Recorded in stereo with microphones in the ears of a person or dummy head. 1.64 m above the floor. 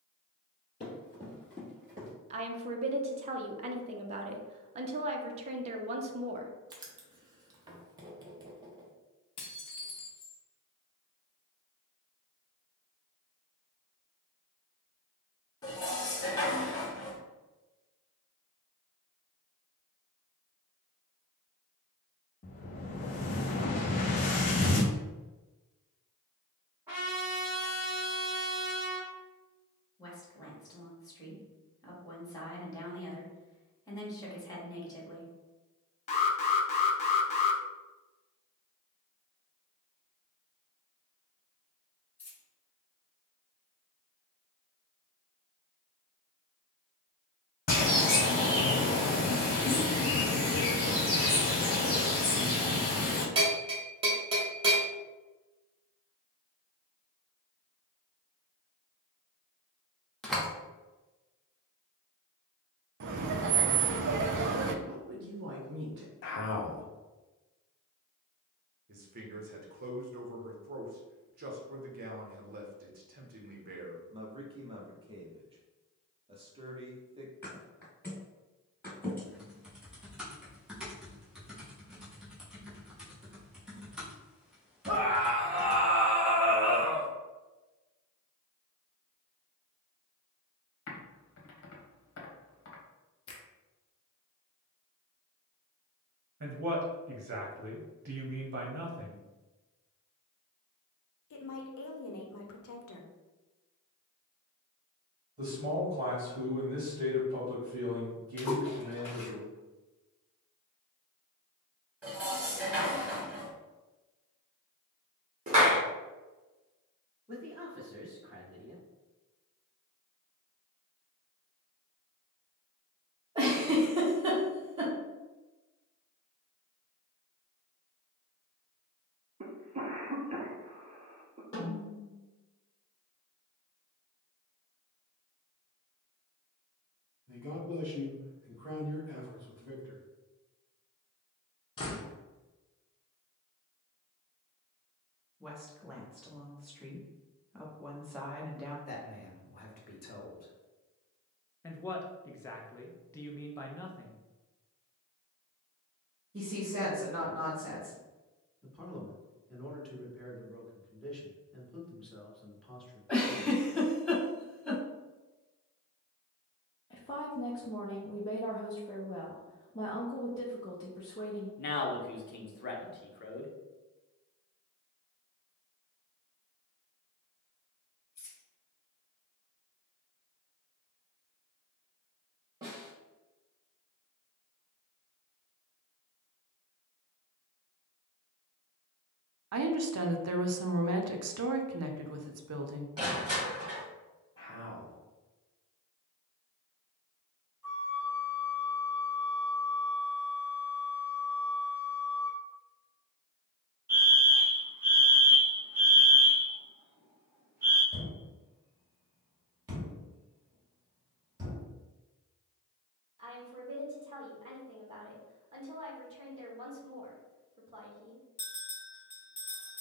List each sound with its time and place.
0.8 s running footsteps: 30° left (ahead or behind), 2.0 m; by 2.1 s 20° right (ahead or behind), 1.7 m
2.3 s a woman speaking: 35° right (ahead or behind), 0.5 m
6.7 s writing: 20° right (ahead or behind), 0.6 m
9.4 s dishes clattering: 30° left (ahead or behind), 0.6 m
15.6 s dishes clattering: 20° left (ahead or behind), 0.8 m
22.4 s an explosion: 40° left (ahead or behind), 0.5 m
26.9 s a trumpet: 10° right (ahead or behind), 2.0 m
30.0 s a woman speaking: 20° left (ahead or behind), 1.3 m
36.1 s an alarm: 35° left (ahead or behind), 0.6 m
42.2 s a dropped coin: 10° left (ahead or behind), 1.0 m
47.7 s a bird: 40° left (ahead or behind), 1.2 m
53.4 s a bell: 25° right (ahead or behind), 0.8 m
60.2 s a door slam: centre (ahead or behind), 0.7 m
63.0 s laughter: 60° right (ahead or behind), 0.5 m
64.8 s a woman speaking: 60° right (ahead or behind), 0.7 m
66.2 s a man speaking: 60° left (ahead or behind), 0.7 m
68.9 s a man speaking: 45° right (ahead or behind), 0.8 m
74.1 s a man speaking: 25° right (ahead or behind), 0.7 m
77.4 s a thud: 10° left (ahead or behind), 1.7 m
79.3 s typing on a keyboard: 5° right (ahead or behind), 0.9 m
84.9 s a scream: 35° right (ahead or behind), 0.7 m
90.9 s typing on a keyboard: 65° left (ahead or behind), 0.9 m
93.3 s a finger snap: 30° left (ahead or behind), 0.7 m
96.4 s a man speaking: 55° right (ahead or behind), 1.0 m
101.3 s a woman speaking: 70° left (ahead or behind), 0.7 m
105.4 s a man speaking: 20° right (ahead or behind), 1.9 m
108.4 s a splash: 10° left (ahead or behind), 1.4 m
112.0 s dishes clattering: 10° right (ahead or behind), 1.4 m
115.5 s a clap: 35° right (ahead or behind), 1.0 m
117.3 s a man speaking: 15° right (ahead or behind), 1.2 m
123.3 s a giggle: 20° right (ahead or behind), 0.9 m
129.4 s a cough: 35° right (ahead or behind), 0.7 m
131.5 s a snare drum: 15° left (ahead or behind), 1.4 m
137.3 s a man speaking: 10° right (ahead or behind), 2.0 m
141.8 s a door slam: 25° left (ahead or behind), 0.6 m
145.4 s a woman speaking: 5° right (ahead or behind), 0.9 m
148.9 s a man speaking: 40° left (ahead or behind), 0.9 m
151.6 s a man speaking: 15° left (ahead or behind), 0.6 m
156.3 s a woman speaking: 35° right (ahead or behind), 1.1 m
158.6 s a man speaking: 5° left (ahead or behind), 1.1 m
163.1 s a giggle: 5° left (ahead or behind), 1.3 m
166.9 s a woman speaking: 20° left (ahead or behind), 0.6 m
171.6 s a man speaking: 50° left (ahead or behind), 0.7 m
178.2 s a dropped coin: 20° left (ahead or behind), 2.0 m
182.6 s a snare drum: 20° right (ahead or behind), 1.4 m
189.5 s a woman speaking: 80° right, 0.6 m
193.0 s crushing: 25° right (ahead or behind), 1.9 m
194.4 s a man speaking: 15° left (ahead or behind), 1.9 m
197.6 s a flute: 15° right (ahead or behind), 1.1 m
203.9 s a fire alarm: 15° right (ahead or behind), 1.9 m
207.9 s a thud: 20° right (ahead or behind), 1.5 m
213.2 s a woman speaking: 25° right (ahead or behind), 1.1 m
218.4 s a bell: 30° left (ahead or behind), 1.5 m